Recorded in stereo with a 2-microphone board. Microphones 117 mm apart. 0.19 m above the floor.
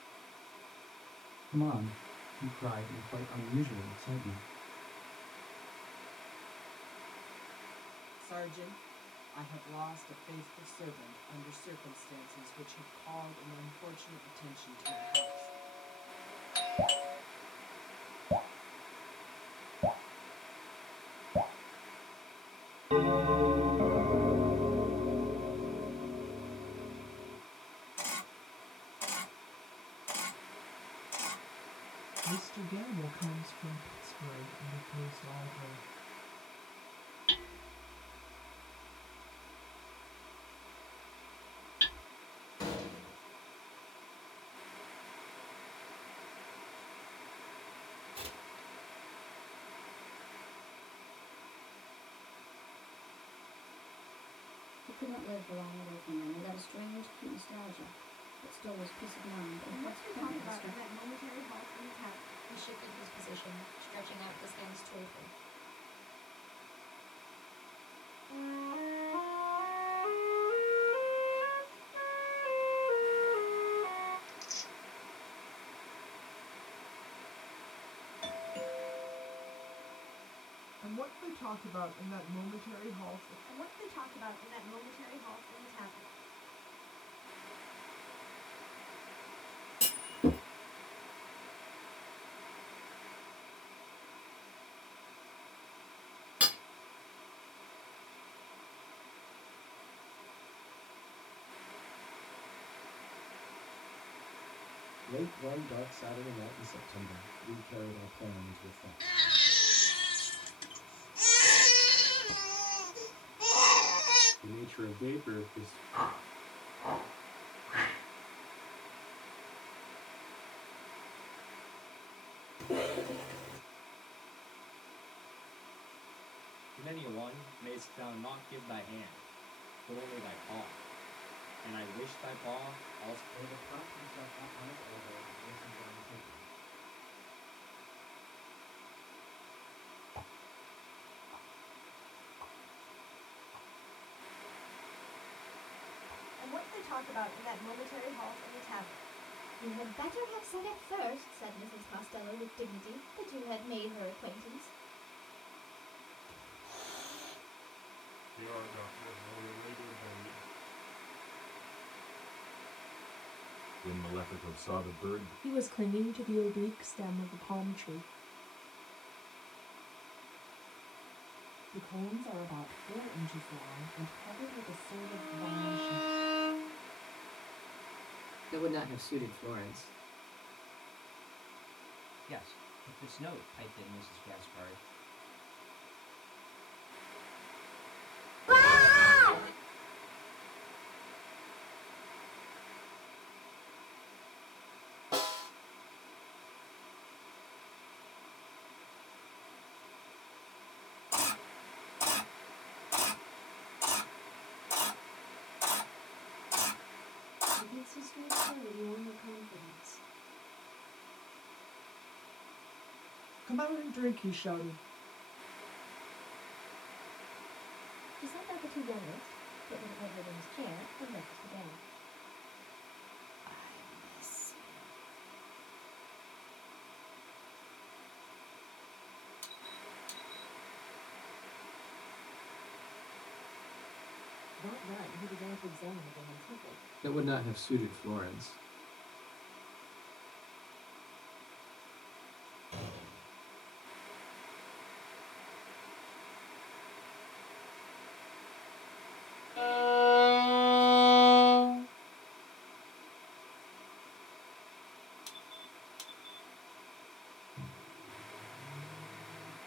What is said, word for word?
Come on, he cried in quite unusual excitement. Sergeant, I have lost a faithful servant under circumstances which have called an unfortunate attention to your house. Mister Gamble comes from Pittsburgh and he plays library. He could not live long away from them without a strange, acute nostalgia that stole his peace of mind and what's become of his that momentary halt on the couch, he shifted his position, stretching out his hands toyfully. And what they talked about in that momentary halt. And what they talked about in that momentary halt on the tap. Late one dark Saturday night in September, we carried our plans with them. The nature of vapor is... Many a one mayst thou not give thy hand, but only thy paw. And I wish thy paw also... David propped himself up on his elbow and listened to the table. And what did they talk about in that momentary halt in the tavern? You had better have said at first, said Missus Costello with dignity, that you had made her acquaintance. You are Doctor William Labour Bendy. When Malefico saw the bird, he was clinging to the oblique stem of a palm tree. The cones are about four inches long and covered with a sort of varnish. That would not have suited Florence. Yes, but this note, piped in Missus Gaspard. It's a sweet story, you won your confidence. Come out and drink, he shouted. He sent out the two youngest, put them Edward in his chair, and left us together. I miss you. About that, he began to examine the antique. That would not have suited Florence.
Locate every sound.
1.5 s a man speaking: 25° right (ahead or behind), 1.8 m; by 4.5 s 25° left (ahead or behind), 1.9 m
8.2 s a woman speaking: 10° right (ahead or behind), 1.4 m
14.8 s a doorbell: 25° left (ahead or behind), 1.6 m
16.8 s dripping: 75° right (ahead or behind), 1.0 m
22.9 s a bell: 80° right, 0.6 m
28.0 s a camera shutter: 20° left (ahead or behind), 0.8 m
32.2 s a woman speaking: 25° left (ahead or behind), 1.1 m
37.3 s hammering: 20° left (ahead or behind), 0.9 m
42.6 s a gunshot: 35° left (ahead or behind), 1.3 m
48.1 s tearing paper: 55° right (ahead or behind), 0.9 m
54.9 s a woman speaking: 35° left (ahead or behind), 2 m
59.7 s a woman speaking: 5° right (ahead or behind), 1.9 m
62.5 s a woman speaking: 25° left (ahead or behind), 1.1 m
68.3 s a flute: 60° left (ahead or behind), 0.6 m
74.3 s tearing paper: 30° left (ahead or behind), 0.7 m
78.2 s a doorbell: 15° right (ahead or behind), 1.4 m
80.8 s a woman speaking: 10° left (ahead or behind), 1.7 m
83.5 s a woman speaking: centre (ahead or behind), 1.9 m
89.8 s a clunk: 60° left (ahead or behind), 1.4 m
96.4 s hammering: 15° right (ahead or behind), 0.6 m
105.1 s a man speaking: 25° left (ahead or behind), 2 m
109.0 s a baby crying: 45° left (ahead or behind), 0.6 m
114.4 s a man speaking: 5° right (ahead or behind), 2 m
115.9 s a whoosh: 5° left (ahead or behind), 0.7 m
122.6 s a cough: centre (ahead or behind), 1.2 m
126.8 s a man speaking: 5° left (ahead or behind), 1.0 m
133.3 s a man speaking: 30° left (ahead or behind), 2 m
140.2 s a pop: 55° right (ahead or behind), 0.9 m
146.4 s a woman speaking: 25° left (ahead or behind), 1.3 m
149.6 s a woman speaking: 35° left (ahead or behind), 2.5 m
156.3 s a hiss: 10° left (ahead or behind), 2.5 m
158.4 s a man speaking: 25° right (ahead or behind), 1.6 m
163.8 s a man speaking: 15° left (ahead or behind), 2.0 m
165.4 s a woman speaking: 5° right (ahead or behind), 1.1 m
171.7 s a woman speaking: 25° right (ahead or behind), 1.2 m
175.0 s a violin: 15° right (ahead or behind), 1.6 m
178.5 s a man speaking: 35° left (ahead or behind), 2 m
182.3 s a man speaking: 5° left (ahead or behind), 1.1 m
188.5 s a scream: 20° left (ahead or behind), 2.5 m
195.1 s a snare drum: 30° right (ahead or behind), 1.3 m
201.1 s a camera shutter: 20° left (ahead or behind), 1.7 m
207.6 s a woman speaking: 25° left (ahead or behind), 1.2 m
213.5 s a woman speaking: 5° right (ahead or behind), 1.1 m
218.2 s a woman speaking: 20° right (ahead or behind), 1.3 m
223.5 s whispering: 20° right (ahead or behind), 1.1 m
229.4 s a squeak: 15° left (ahead or behind), 1.3 m
234.6 s a woman speaking: 10° left (ahead or behind), 1.8 m
237.0 s a man speaking: 30° left (ahead or behind), 1.9 m
242.7 s a gunshot: 65° right (ahead or behind), 0.9 m
249.6 s a violin: 70° left (ahead or behind), 1.0 m
255.3 s a squeak: centre (ahead or behind), 1.2 m
257.6 s a microwave: 25° right (ahead or behind), 1.1 m